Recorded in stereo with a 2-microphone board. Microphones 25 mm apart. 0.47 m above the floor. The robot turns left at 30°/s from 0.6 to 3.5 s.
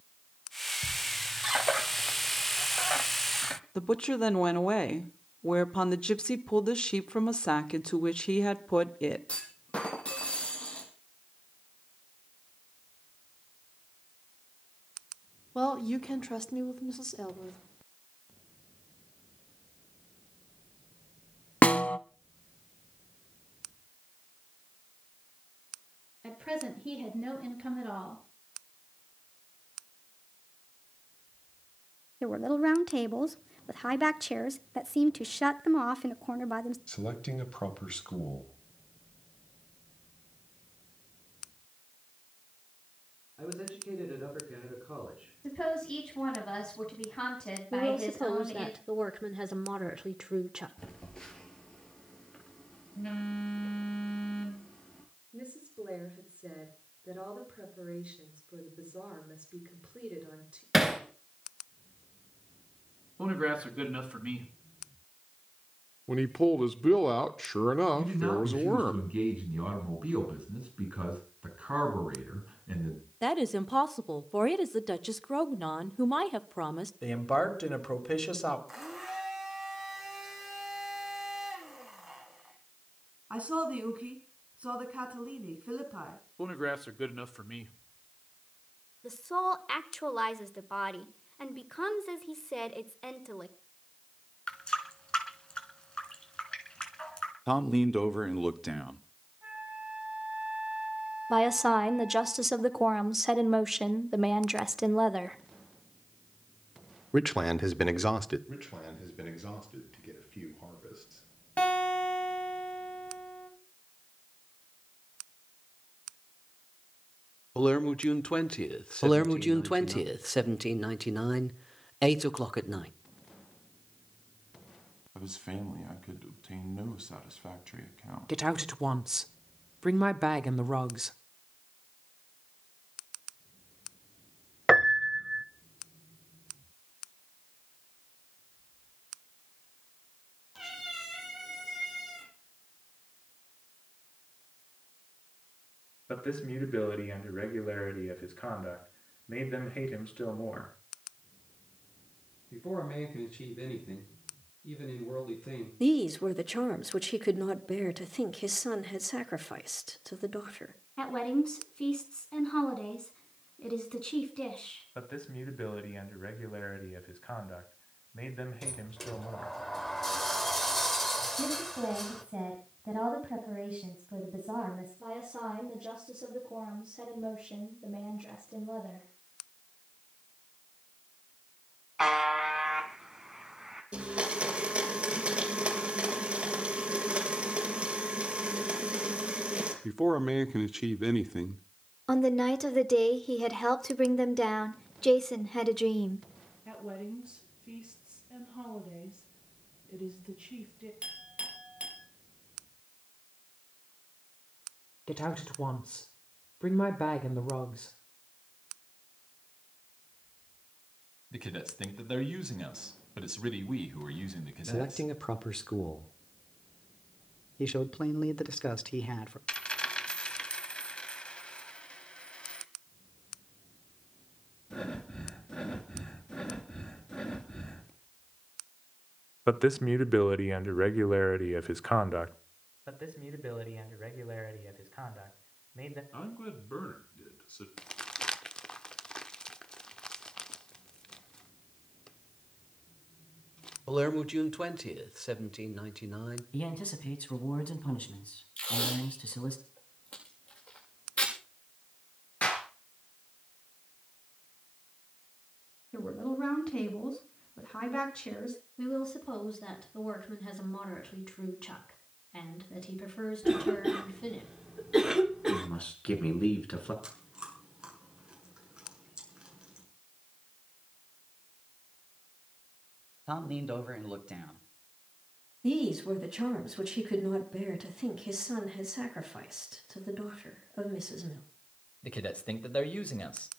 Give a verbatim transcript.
The butcher then went away, whereupon the gypsy pulled the sheep from a sack into which he had put it. Well, you can trust me with Missus Aylward. At present, he had no income at all. There were little round tables with high-backed chairs that seemed to shut them off in a corner by themselves. Selecting a proper school. I was educated at Upper Canada College. Suppose each one of us were to be haunted by his own... We will suppose that the workman has a moderately true chuck. Missus Blair had said that all the preparations for the bazaar must be completed on Tuesday. Phonographs are good enough for me. When he pulled his bill out, sure enough, there was a worm. To engage in the automobile business because the carburetor and the... That is impossible, for it is the Duchess Grognon whom I have promised. They embarked in a propitious hour. I saw the Uki, saw the Catalini, Philippi. Phonographs are good enough for me. The soul actualizes the body and becomes, as he said, its intellect. Tom leaned over and looked down. By a sign, the justice of the quorum set in motion the man dressed in leather. Richland has been exhausted. Richland has been exhausted to get a few harvests. Palermo, June twentieth. Palermo, June twentieth, seventeen ninety-nine, eight o'clock at night. Of his family, I could obtain no satisfactory account. Get out at once. Bring my bag and the rugs. But this mutability and irregularity of his conduct made them hate him still more. Before a man can achieve anything, even in worldly things, these were the charms which he could not bear to think his son had sacrificed to the daughter. At weddings, feasts, and holidays, it is the chief dish. But this mutability and irregularity of his conduct made them hate him still more. Missus Blair had said that all the preparations for the bazaar must... By a sign, the justice of the quorum set in motion the man dressed in leather. Before a man can achieve anything... On the night of the day he had helped to bring them down, Jason had a dream. At weddings, feasts, and holidays, it is the chief dish. Get out at once. Bring my bag and the rugs. The cadets think that they're using us, but it's really we who are using the cadets. Selecting a proper school. He showed plainly the disgust he had for... But this mutability and irregularity of his conduct But this mutability and irregularity of his conduct made them... I'm glad Bernard did. So... Palermo, June twentieth, seventeen ninety-nine. He anticipates rewards and punishments, and learns to solicit... There were little round tables with high-backed chairs. We will suppose that the workman has a moderately true chuck, and that he prefers to turn and finish. You must give me leave to flip. Tom leaned over and looked down. These were the charms which he could not bear to think his son had sacrificed to the daughter of Missus Mill. The cadets think that they're using us,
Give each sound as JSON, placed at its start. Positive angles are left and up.
{"t": 0.8, "sound": "a squeak", "side_deg": -40, "distance_m": 1.2}
{"t": 3.8, "sound": "a woman speaking", "side_deg": 40, "distance_m": 1.0}
{"t": 9.3, "sound": "a clunk", "side_deg": 55, "distance_m": 4.0}
{"t": 15.6, "sound": "a woman speaking", "side_deg": 25, "distance_m": 1.4}
{"t": 21.6, "sound": "a snare drum", "side_deg": 80, "distance_m": 0.7}
{"t": 26.2, "sound": "a woman speaking", "side_deg": -40, "distance_m": 7.0}
{"t": 32.2, "sound": "a woman speaking", "side_deg": -5, "distance_m": 0.8}
{"t": 36.9, "sound": "a man speaking", "side_deg": 45, "distance_m": 2.5}
{"t": 43.4, "sound": "a man speaking", "side_deg": -55, "distance_m": 6.0}
{"t": 45.4, "sound": "a woman speaking", "side_deg": 35, "distance_m": 4.0}
{"t": 47.7, "sound": "a woman speaking", "side_deg": -35, "distance_m": 1.1}
{"t": 50.8, "sound": "a phone buzzing", "side_deg": 35, "distance_m": 5.5}
{"t": 55.3, "sound": "a woman speaking", "side_deg": -55, "distance_m": 8.0}
{"t": 60.7, "sound": "hammering", "side_deg": -10, "distance_m": 3.0}
{"t": 63.2, "sound": "a man speaking", "side_deg": -50, "distance_m": 5.0}
{"t": 66.1, "sound": "a man speaking", "side_deg": 5, "distance_m": 0.8}
{"t": 67.9, "sound": "a man speaking", "side_deg": -60, "distance_m": 6.5}
{"t": 73.2, "sound": "a woman speaking", "side_deg": 5, "distance_m": 0.8}
{"t": 77.0, "sound": "a man speaking", "side_deg": 25, "distance_m": 2.5}
{"t": 78.7, "sound": "a blender", "side_deg": -10, "distance_m": 4.5}
{"t": 83.3, "sound": "a woman speaking", "side_deg": -70, "distance_m": 4.5}
{"t": 86.4, "sound": "a man speaking", "side_deg": 0, "distance_m": 1.3}
{"t": 89.0, "sound": "a woman speaking", "side_deg": 15, "distance_m": 1.5}
{"t": 94.5, "sound": "a running tap", "side_deg": 35, "distance_m": 3.5}
{"t": 97.5, "sound": "a man speaking", "side_deg": -10, "distance_m": 1.0}
{"t": 99.4, "sound": "a flute", "side_deg": -70, "distance_m": 4.0}
{"t": 101.3, "sound": "a woman speaking", "side_deg": -15, "distance_m": 1.2}
{"t": 107.1, "sound": "a man speaking", "side_deg": 5, "distance_m": 1.0}
{"t": 108.5, "sound": "a man speaking", "side_deg": -10, "distance_m": 8.0}
{"t": 111.6, "sound": "a guitar", "side_deg": 60, "distance_m": 4.0}
{"t": 117.5, "sound": "a man speaking", "side_deg": 40, "distance_m": 0.9}
{"t": 119.0, "sound": "a man speaking", "side_deg": -5, "distance_m": 1.0}
{"t": 125.2, "sound": "a man speaking", "side_deg": -30, "distance_m": 3.0}
{"t": 128.3, "sound": "a woman speaking", "side_deg": -20, "distance_m": 0.9}
{"t": 134.7, "sound": "a piano", "side_deg": -25, "distance_m": 0.9}
{"t": 140.6, "sound": "a cat meowing", "side_deg": 0, "distance_m": 6.5}
{"t": 146.1, "sound": "a man speaking", "side_deg": 60, "distance_m": 8.5}
{"t": 152.5, "sound": "a man speaking", "side_deg": 70, "distance_m": 6.5}
{"t": 155.8, "sound": "a woman speaking", "side_deg": -5, "distance_m": 1.3}
{"t": 161.0, "sound": "a woman speaking", "side_deg": 35, "distance_m": 4.5}
{"t": 164.9, "sound": "a man speaking", "side_deg": 50, "distance_m": 3.0}
{"t": 168.6, "sound": "a sliding door", "side_deg": 10, "distance_m": 2.0}
{"t": 171.4, "sound": "a woman speaking", "side_deg": -65, "distance_m": 4.5}
{"t": 175.0, "sound": "a woman speaking", "side_deg": -30, "distance_m": 8.0}
{"t": 182.0, "sound": "a buzzer", "side_deg": -15, "distance_m": 3.5}
{"t": 183.9, "sound": "a blender", "side_deg": -50, "distance_m": 4.0}
{"t": 189.8, "sound": "a man speaking", "side_deg": -15, "distance_m": 0.7}
{"t": 192.1, "sound": "a woman speaking", "side_deg": 15, "distance_m": 1.4}
{"t": 196.7, "sound": "a woman speaking", "side_deg": -40, "distance_m": 8.0}
{"t": 201.0, "sound": "a clink", "side_deg": -45, "distance_m": 6.5}
{"t": 205.1, "sound": "a woman speaking", "side_deg": 50, "distance_m": 1.5}
{"t": 211.3, "sound": "a man speaking", "side_deg": -30, "distance_m": 3.0}
{"t": 214.6, "sound": "a man speaking", "side_deg": 25, "distance_m": 1.3}
{"t": 217.6, "sound": "a man speaking", "side_deg": 45, "distance_m": 1.1}
{"t": 219.5, "sound": "a dropped coin", "side_deg": 50, "distance_m": 1.6}
{"t": 224.7, "sound": "breathing", "side_deg": 35, "distance_m": 3.0}
{"t": 229.5, "sound": "a man speaking", "side_deg": 0, "distance_m": 0.8}
{"t": 232.9, "sound": "a man speaking", "side_deg": -70, "distance_m": 2.5}
{"t": 236.1, "sound": "a man speaking", "side_deg": 70, "distance_m": 4.5}
{"t": 237.8, "sound": "crumpling", "side_deg": 30, "distance_m": 1.0}
{"t": 243.9, "sound": "a man speaking", "side_deg": -20, "distance_m": 1.8}
{"t": 246.5, "sound": "a man speaking", "side_deg": 70, "distance_m": 3.5}
{"t": 248.6, "sound": "tape being pulled", "side_deg": 60, "distance_m": 8.0}
{"t": 252.4, "sound": "a clap", "side_deg": 75, "distance_m": 8.0}
{"t": 255.9, "sound": "a woman speaking", "side_deg": 45, "distance_m": 5.0}
{"t": 258.8, "sound": "a woman speaking", "side_deg": 45, "distance_m": 5.0}
{"t": 263.4, "sound": "a cough", "side_deg": -25, "distance_m": 0.9}
{"t": 265.5, "sound": "a man speaking", "side_deg": 65, "distance_m": 5.5}
{"t": 267.0, "sound": "chewing", "side_deg": -35, "distance_m": 6.5}
{"t": 273.3, "sound": "a man speaking", "side_deg": -40, "distance_m": 3.0}
{"t": 275.6, "sound": "a woman speaking", "side_deg": -20, "distance_m": 4.0}
{"t": 282.0, "sound": "a man speaking", "side_deg": 65, "distance_m": 2.5}